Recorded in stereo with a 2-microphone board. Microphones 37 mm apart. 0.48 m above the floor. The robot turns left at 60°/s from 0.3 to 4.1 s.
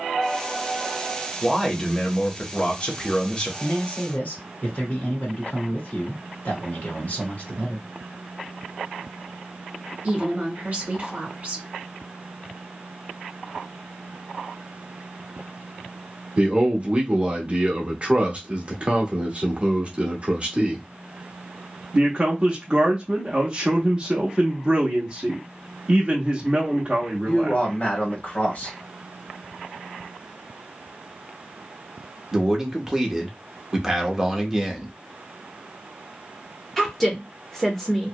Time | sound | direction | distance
1.4 | a man speaking | straight behind | 0.8 m
3.6 | a man speaking | 30° left (ahead or behind) | 1.8 m
10.0 | a woman speaking | 40° right (ahead or behind) | 1.5 m
16.4 | a man speaking | 35° right (ahead or behind) | 1.0 m
21.9 | a man speaking | 25° right (ahead or behind) | 0.7 m
27.3 | a man speaking | 45° left (ahead or behind) | 1.2 m
32.3 | a man speaking | 15° right (ahead or behind) | 0.9 m
36.8 | a woman speaking | 5° left (ahead or behind) | 0.8 m